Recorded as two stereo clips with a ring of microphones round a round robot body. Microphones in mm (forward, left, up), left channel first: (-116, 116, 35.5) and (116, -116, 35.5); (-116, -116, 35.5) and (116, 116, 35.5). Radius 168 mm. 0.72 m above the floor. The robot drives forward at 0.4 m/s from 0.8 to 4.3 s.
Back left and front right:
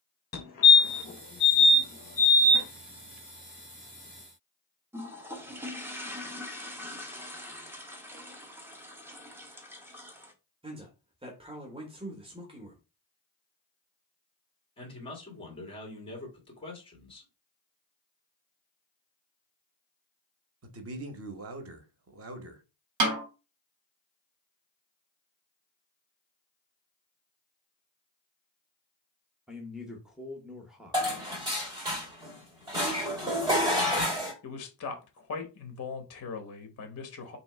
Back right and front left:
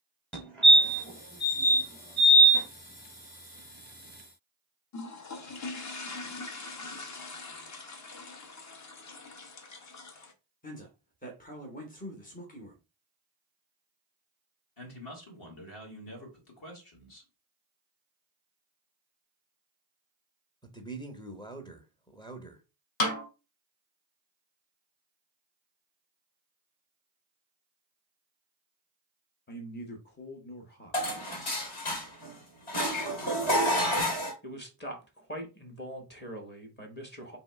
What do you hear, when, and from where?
0.3 s a fire alarm: 145° left, 1.5 m; by 2.7 s 160° left, 1.9 m
4.9 s a toilet flushing: 125° right, 0.7 m
10.6 s a man speaking: 100° right, 1.0 m
14.8 s a man speaking: 150° right, 1.9 m
20.6 s a man speaking: 65° right, 0.8 m
23.0 s a snare drum: 85° right, 1.1 m
29.5 s a man speaking: 130° right, 0.7 m
30.9 s dishes clattering: 125° right, 2.0 m
34.4 s a man speaking: 170° left, 0.9 m